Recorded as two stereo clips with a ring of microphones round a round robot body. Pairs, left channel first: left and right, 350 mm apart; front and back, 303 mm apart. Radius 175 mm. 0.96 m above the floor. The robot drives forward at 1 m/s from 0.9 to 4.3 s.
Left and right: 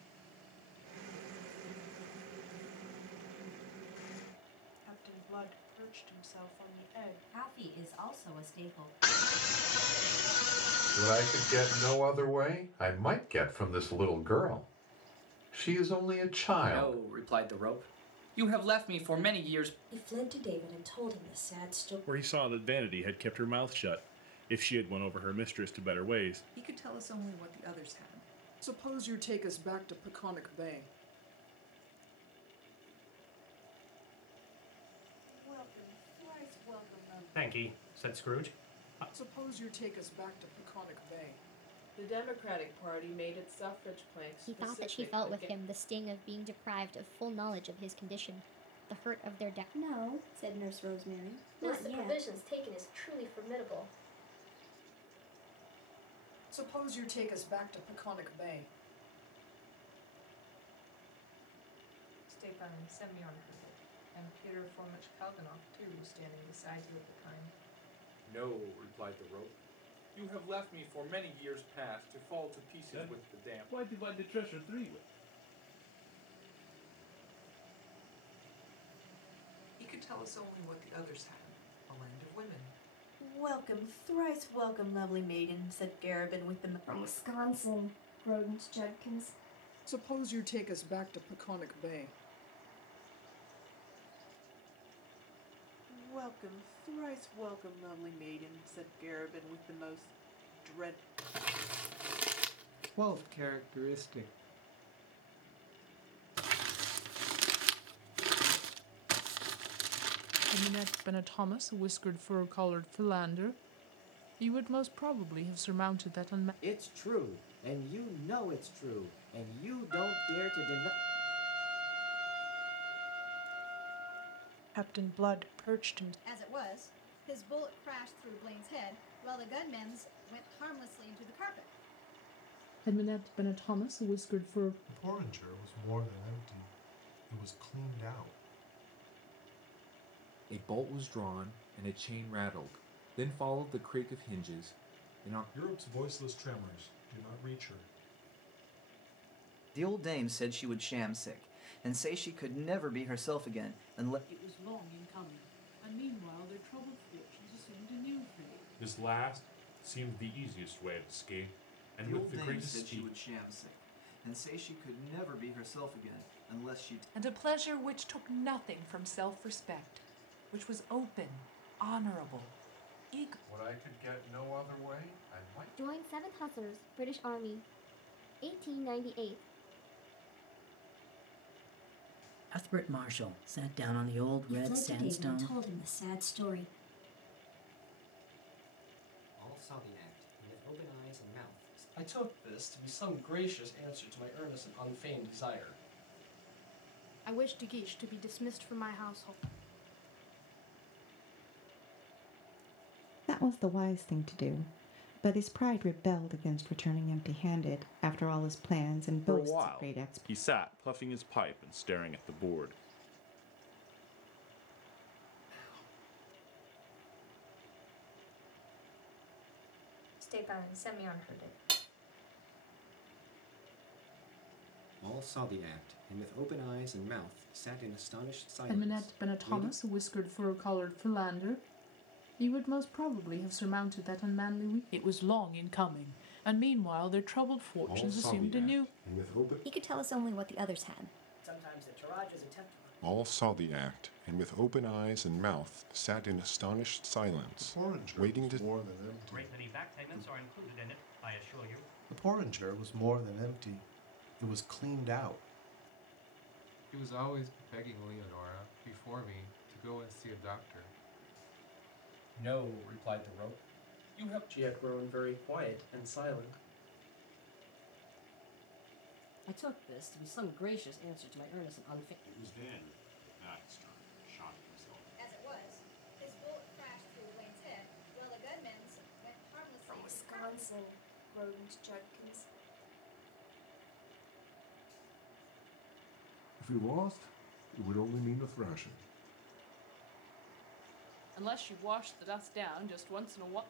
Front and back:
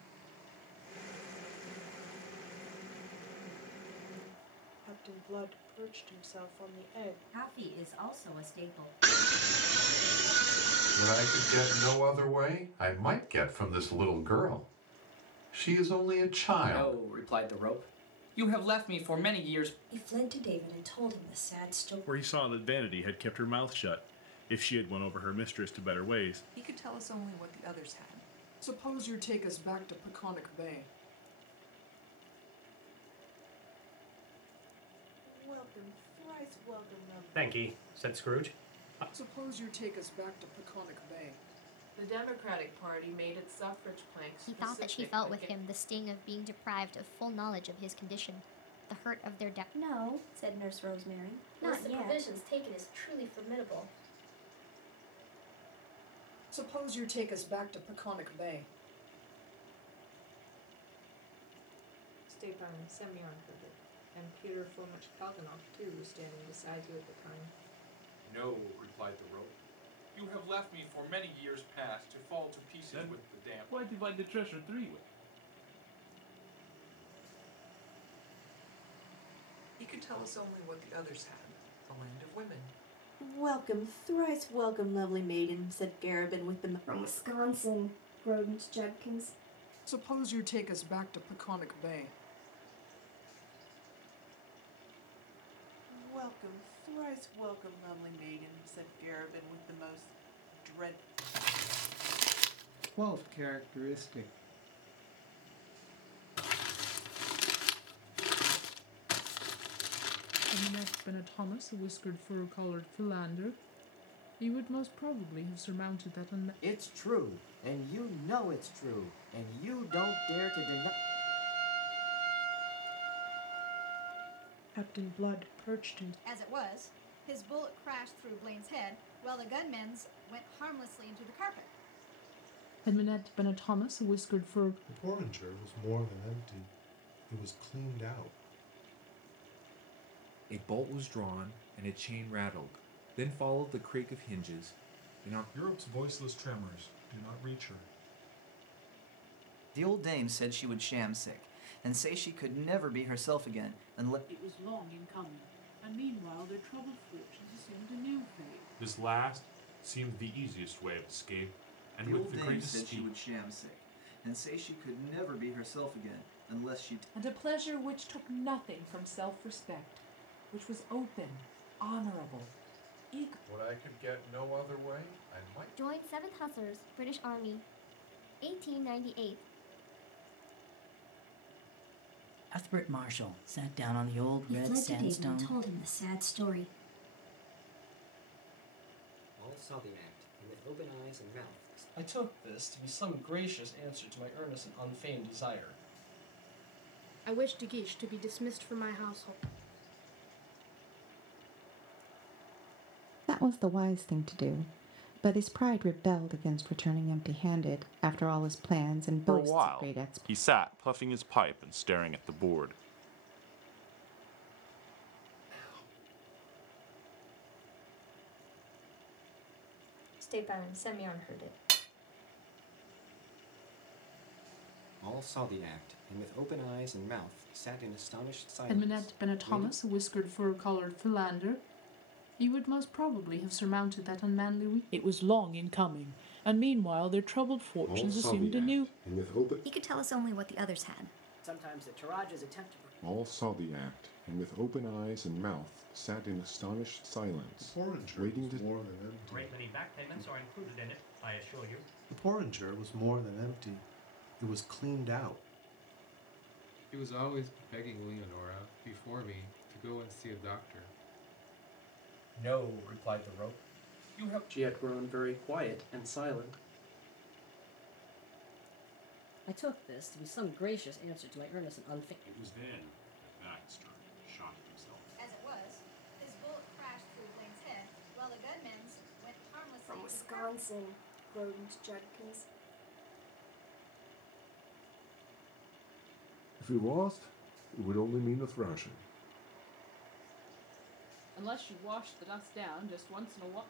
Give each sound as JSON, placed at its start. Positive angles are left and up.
{"t": 4.8, "sound": "a woman speaking", "azimuth_deg": 110, "distance_m": 3.5}
{"t": 7.3, "sound": "a woman speaking", "azimuth_deg": 130, "distance_m": 6.5}
{"t": 9.0, "sound": "a scream", "azimuth_deg": 125, "distance_m": 1.6}
{"t": 10.9, "sound": "a man speaking", "azimuth_deg": 175, "distance_m": 4.0}
{"t": 16.6, "sound": "a man speaking", "azimuth_deg": -40, "distance_m": 1.4}
{"t": 19.9, "sound": "a woman speaking", "azimuth_deg": -165, "distance_m": 3.5}
{"t": 22.1, "sound": "a man speaking", "azimuth_deg": -35, "distance_m": 0.7}
{"t": 26.6, "sound": "a woman speaking", "azimuth_deg": -150, "distance_m": 1.5}
{"t": 28.6, "sound": "a woman speaking", "azimuth_deg": -40, "distance_m": 1.4}
{"t": 35.2, "sound": "a woman speaking", "azimuth_deg": 125, "distance_m": 5.0}
{"t": 37.4, "sound": "a man speaking", "azimuth_deg": 135, "distance_m": 2.5}
{"t": 39.1, "sound": "a woman speaking", "azimuth_deg": 120, "distance_m": 2.0}
{"t": 42.0, "sound": "a woman speaking", "azimuth_deg": 160, "distance_m": 3.5}
{"t": 44.5, "sound": "a woman speaking", "azimuth_deg": -20, "distance_m": 0.6}
{"t": 49.7, "sound": "a woman speaking", "azimuth_deg": -160, "distance_m": 2.0}
{"t": 51.6, "sound": "a woman speaking", "azimuth_deg": 180, "distance_m": 3.5}
{"t": 56.5, "sound": "a woman speaking", "azimuth_deg": 110, "distance_m": 5.5}
{"t": 62.3, "sound": "a woman speaking", "azimuth_deg": 115, "distance_m": 3.0}
{"t": 68.3, "sound": "a man speaking", "azimuth_deg": -170, "distance_m": 3.0}
{"t": 72.9, "sound": "a man speaking", "azimuth_deg": 150, "distance_m": 1.3}
{"t": 79.8, "sound": "a woman speaking", "azimuth_deg": 135, "distance_m": 5.0}
{"t": 83.2, "sound": "a woman speaking", "azimuth_deg": 80, "distance_m": 2.5}
{"t": 86.9, "sound": "a woman speaking", "azimuth_deg": 130, "distance_m": 2.0}
{"t": 89.9, "sound": "a woman speaking", "azimuth_deg": 25, "distance_m": 1.1}
{"t": 95.9, "sound": "a woman speaking", "azimuth_deg": 180, "distance_m": 2.5}
{"t": 101.2, "sound": "crumpling", "azimuth_deg": -175, "distance_m": 0.9}
{"t": 103.0, "sound": "a man speaking", "azimuth_deg": -130, "distance_m": 1.3}
{"t": 106.4, "sound": "crumpling", "azimuth_deg": -40, "distance_m": 0.6}
{"t": 110.5, "sound": "a woman speaking", "azimuth_deg": -60, "distance_m": 0.5}
{"t": 116.6, "sound": "a man speaking", "azimuth_deg": 35, "distance_m": 1.3}
{"t": 119.9, "sound": "a trumpet", "azimuth_deg": -175, "distance_m": 4.0}
{"t": 124.8, "sound": "a woman speaking", "azimuth_deg": -65, "distance_m": 0.7}
{"t": 126.2, "sound": "a woman speaking", "azimuth_deg": 145, "distance_m": 1.6}
{"t": 132.9, "sound": "a woman speaking", "azimuth_deg": 30, "distance_m": 0.9}
{"t": 134.9, "sound": "a man speaking", "azimuth_deg": 65, "distance_m": 3.0}
{"t": 140.5, "sound": "a man speaking", "azimuth_deg": -155, "distance_m": 0.7}
{"t": 145.5, "sound": "a man speaking", "azimuth_deg": 140, "distance_m": 6.5}
{"t": 149.8, "sound": "a man speaking", "azimuth_deg": 180, "distance_m": 1.1}
{"t": 154.3, "sound": "a woman speaking", "azimuth_deg": 135, "distance_m": 6.0}
{"t": 158.8, "sound": "a man speaking", "azimuth_deg": 150, "distance_m": 2.5}
{"t": 162.0, "sound": "a man speaking", "azimuth_deg": 130, "distance_m": 6.5}
{"t": 167.2, "sound": "a woman speaking", "azimuth_deg": -105, "distance_m": 1.2}
{"t": 173.5, "sound": "a man speaking", "azimuth_deg": 110, "distance_m": 6.0}
{"t": 175.8, "sound": "a woman speaking", "azimuth_deg": 10, "distance_m": 0.9}
{"t": 182.5, "sound": "a man speaking", "azimuth_deg": -145, "distance_m": 0.9}
{"t": 184.5, "sound": "a woman speaking", "azimuth_deg": 135, "distance_m": 6.0}
{"t": 189.4, "sound": "a man speaking", "azimuth_deg": 120, "distance_m": 3.5}
{"t": 192.0, "sound": "a man speaking", "azimuth_deg": 115, "distance_m": 4.5}
{"t": 197.3, "sound": "a woman speaking", "azimuth_deg": 125, "distance_m": 1.4}
{"t": 199.4, "sound": "a thud", "azimuth_deg": 125, "distance_m": 2.5}
{"t": 203.3, "sound": "a woman speaking", "azimuth_deg": 130, "distance_m": 0.5}
{"t": 209.3, "sound": "a man speaking", "azimuth_deg": 155, "distance_m": 0.5}
{"t": 215.5, "sound": "whispering", "azimuth_deg": 140, "distance_m": 4.5}
{"t": 220.2, "sound": "a woman speaking", "azimuth_deg": 70, "distance_m": 3.0}
{"t": 221.7, "sound": "hammering", "azimuth_deg": -165, "distance_m": 1.0}
{"t": 225.0, "sound": "a man speaking", "azimuth_deg": -145, "distance_m": 1.6}
{"t": 228.7, "sound": "a woman speaking", "azimuth_deg": 10, "distance_m": 1.5}
{"t": 234.9, "sound": "a woman speaking", "azimuth_deg": 110, "distance_m": 0.9}
{"t": 237.9, "sound": "a man speaking", "azimuth_deg": 70, "distance_m": 2.5}
{"t": 239.7, "sound": "a woman speaking", "azimuth_deg": -160, "distance_m": 0.7}
{"t": 241.4, "sound": "a man speaking", "azimuth_deg": 90, "distance_m": 2.5}
{"t": 243.0, "sound": "a man speaking", "azimuth_deg": -100, "distance_m": 0.7}
{"t": 247.6, "sound": "a man speaking", "azimuth_deg": -60, "distance_m": 1.4}
{"t": 249.2, "sound": "a man speaking", "azimuth_deg": 75, "distance_m": 4.5}
{"t": 252.1, "sound": "a man speaking", "azimuth_deg": -130, "distance_m": 1.3}
{"t": 256.9, "sound": "a man speaking", "azimuth_deg": 55, "distance_m": 2.5}
{"t": 262.4, "sound": "a man speaking", "azimuth_deg": 80, "distance_m": 5.5}
{"t": 264.5, "sound": "a woman speaking", "azimuth_deg": 90, "distance_m": 2.0}
{"t": 269.5, "sound": "a man speaking", "azimuth_deg": 50, "distance_m": 0.9}
{"t": 272.2, "sound": "a man speaking", "azimuth_deg": 130, "distance_m": 7.0}
{"t": 275.2, "sound": "a woman speaking", "azimuth_deg": 155, "distance_m": 5.5}
{"t": 279.9, "sound": "a woman speaking", "azimuth_deg": 95, "distance_m": 3.0}
{"t": 286.6, "sound": "a man speaking", "azimuth_deg": 75, "distance_m": 1.0}
{"t": 291.4, "sound": "a woman speaking", "azimuth_deg": -105, "distance_m": 1.1}